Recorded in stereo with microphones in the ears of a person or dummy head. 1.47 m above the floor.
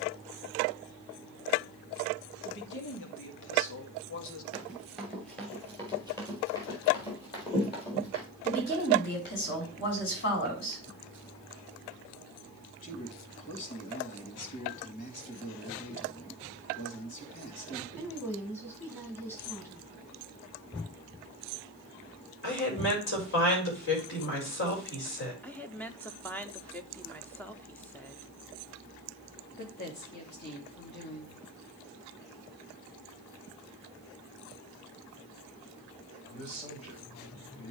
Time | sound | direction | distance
2.4 | a woman speaking | 60° left (ahead or behind) | 2.5 m
4.5 | running footsteps | 10° right (ahead or behind) | 1.5 m
8.4 | a woman speaking | 60° left (ahead or behind) | 5.5 m
12.8 | a man speaking | 40° left (ahead or behind) | 3 m
18.0 | a woman speaking | 5° left (ahead or behind) | 2 m
22.4 | a woman speaking | 60° left (ahead or behind) | 5 m
25.4 | a woman speaking | 5° left (ahead or behind) | 0.7 m
29.6 | a woman speaking | 50° left (ahead or behind) | 2.5 m
36.3 | a man speaking | 25° left (ahead or behind) | 6 m